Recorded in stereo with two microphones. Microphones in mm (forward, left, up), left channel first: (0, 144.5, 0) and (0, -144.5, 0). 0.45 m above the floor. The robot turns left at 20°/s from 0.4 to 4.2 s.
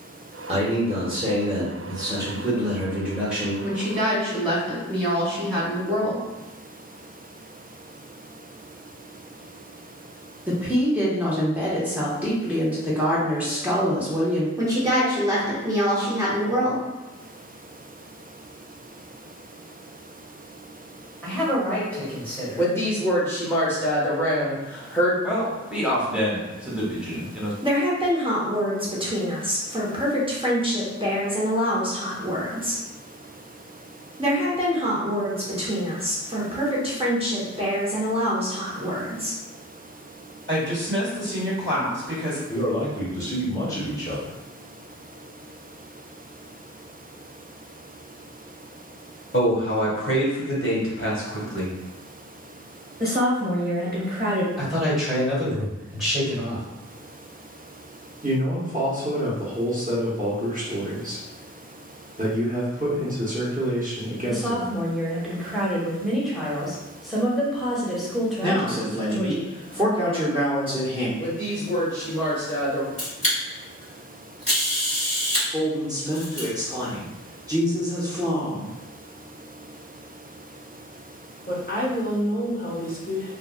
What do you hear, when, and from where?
0.5 s a man speaking: 20° right (ahead or behind), 0.8 m; by 3.5 s centre (ahead or behind), 0.8 m
3.6 s a woman speaking: 25° right (ahead or behind), 1.1 m; by 6.2 s 20° right (ahead or behind), 1.1 m
10.5 s a woman speaking: 5° right (ahead or behind), 0.9 m
14.6 s a woman speaking: 10° right (ahead or behind), 0.9 m
21.2 s a man speaking: 5° left (ahead or behind), 1.6 m
22.6 s a woman speaking: 10° left (ahead or behind), 1.1 m
25.2 s a man speaking: 5° right (ahead or behind), 0.9 m
27.6 s a woman speaking: 20° right (ahead or behind), 0.8 m
34.2 s a woman speaking: 20° right (ahead or behind), 0.9 m
40.5 s a woman speaking: 40° right (ahead or behind), 1.6 m
42.5 s a man speaking: 10° left (ahead or behind), 0.8 m
49.3 s a man speaking: 45° left (ahead or behind), 1.0 m
53.0 s a woman speaking: 35° right (ahead or behind), 1.2 m
54.6 s a man speaking: centre (ahead or behind), 1.6 m
58.2 s a man speaking: 30° right (ahead or behind), 0.9 m
64.3 s a woman speaking: centre (ahead or behind), 0.8 m
68.4 s a man speaking: 20° right (ahead or behind), 1.0 m
71.2 s a woman speaking: 30° left (ahead or behind), 1.5 m
73.0 s a camera shutter: 25° left (ahead or behind), 1.8 m
75.5 s a woman speaking: 15° right (ahead or behind), 0.8 m
81.5 s a woman speaking: 30° left (ahead or behind), 1.0 m